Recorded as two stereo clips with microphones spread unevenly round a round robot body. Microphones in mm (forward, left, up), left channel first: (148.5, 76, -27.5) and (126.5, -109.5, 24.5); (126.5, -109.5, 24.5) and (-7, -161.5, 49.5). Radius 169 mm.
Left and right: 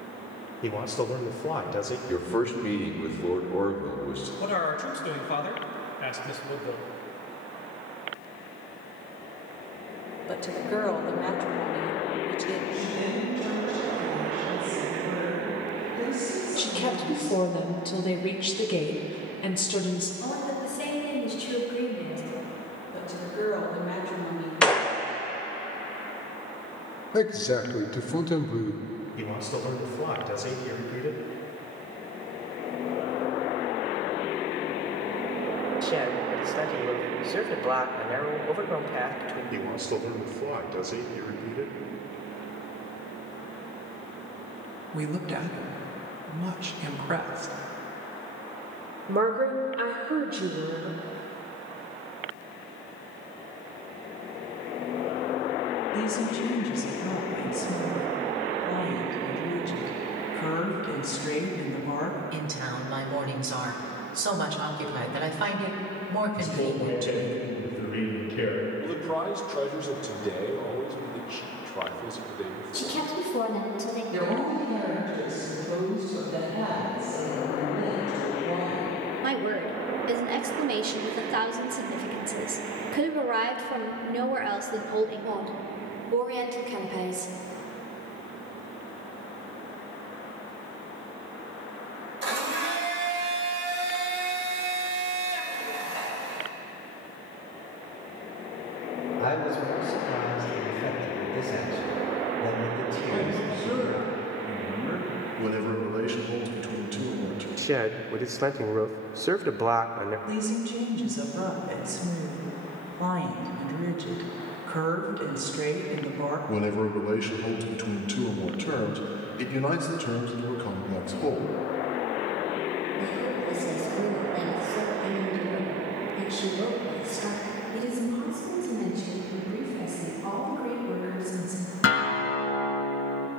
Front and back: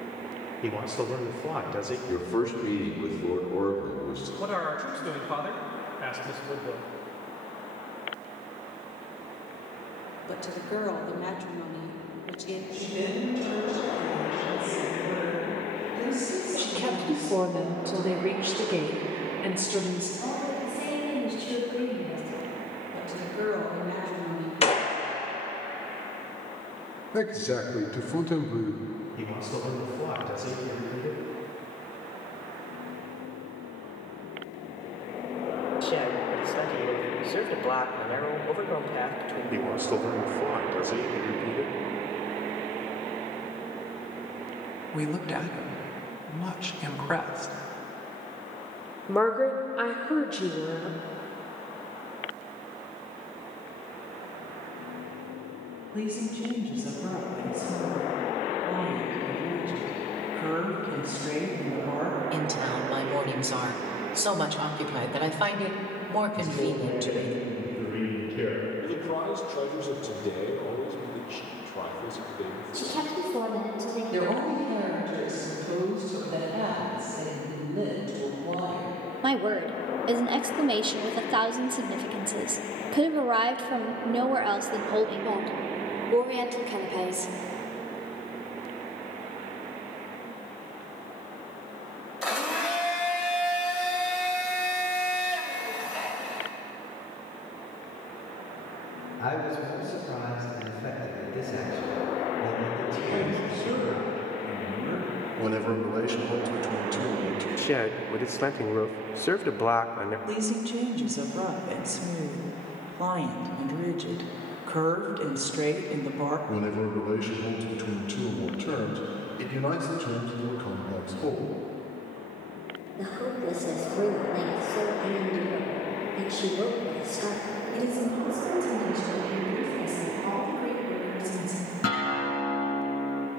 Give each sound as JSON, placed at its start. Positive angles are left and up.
{"t": 0.6, "sound": "a man speaking", "azimuth_deg": 105, "distance_m": 1.0}
{"t": 2.1, "sound": "a man speaking", "azimuth_deg": 40, "distance_m": 1.6}
{"t": 4.4, "sound": "a man speaking", "azimuth_deg": 110, "distance_m": 1.3}
{"t": 10.3, "sound": "a woman speaking", "azimuth_deg": 15, "distance_m": 2.0}
{"t": 12.7, "sound": "a woman speaking", "azimuth_deg": -130, "distance_m": 7.0}
{"t": 16.6, "sound": "a woman speaking", "azimuth_deg": 115, "distance_m": 1.2}
{"t": 20.2, "sound": "a woman speaking", "azimuth_deg": 105, "distance_m": 6.0}
{"t": 22.9, "sound": "a woman speaking", "azimuth_deg": 150, "distance_m": 4.5}
{"t": 24.6, "sound": "a gunshot", "azimuth_deg": 15, "distance_m": 1.7}
{"t": 27.1, "sound": "a man speaking", "azimuth_deg": 70, "distance_m": 1.0}
{"t": 29.2, "sound": "a man speaking", "azimuth_deg": 70, "distance_m": 3.5}
{"t": 35.8, "sound": "a man speaking", "azimuth_deg": -20, "distance_m": 1.9}
{"t": 39.5, "sound": "a man speaking", "azimuth_deg": -75, "distance_m": 1.3}
{"t": 44.9, "sound": "a woman speaking", "azimuth_deg": -60, "distance_m": 2.5}
{"t": 49.1, "sound": "a woman speaking", "azimuth_deg": -55, "distance_m": 1.1}
{"t": 55.9, "sound": "a woman speaking", "azimuth_deg": 115, "distance_m": 2.5}
{"t": 62.3, "sound": "a woman speaking", "azimuth_deg": -110, "distance_m": 1.9}
{"t": 66.4, "sound": "a man speaking", "azimuth_deg": 110, "distance_m": 6.0}
{"t": 68.8, "sound": "a man speaking", "azimuth_deg": 0, "distance_m": 2.0}
{"t": 72.7, "sound": "a woman speaking", "azimuth_deg": 125, "distance_m": 3.0}
{"t": 74.1, "sound": "a woman speaking", "azimuth_deg": -135, "distance_m": 3.5}
{"t": 79.2, "sound": "a woman speaking", "azimuth_deg": -115, "distance_m": 0.8}
{"t": 85.2, "sound": "a woman speaking", "azimuth_deg": -110, "distance_m": 1.6}
{"t": 92.2, "sound": "a blender", "azimuth_deg": -70, "distance_m": 2.5}
{"t": 99.2, "sound": "a man speaking", "azimuth_deg": 55, "distance_m": 3.0}
{"t": 103.0, "sound": "a man speaking", "azimuth_deg": -170, "distance_m": 3.5}
{"t": 105.4, "sound": "a man speaking", "azimuth_deg": -95, "distance_m": 2.5}
{"t": 107.6, "sound": "a man speaking", "azimuth_deg": -5, "distance_m": 0.8}
{"t": 110.3, "sound": "a woman speaking", "azimuth_deg": -120, "distance_m": 1.7}
{"t": 116.5, "sound": "a man speaking", "azimuth_deg": 50, "distance_m": 2.5}
{"t": 123.0, "sound": "a woman speaking", "azimuth_deg": -90, "distance_m": 2.5}
{"t": 127.7, "sound": "a woman speaking", "azimuth_deg": -145, "distance_m": 5.0}
{"t": 131.8, "sound": "a guitar", "azimuth_deg": 75, "distance_m": 2.0}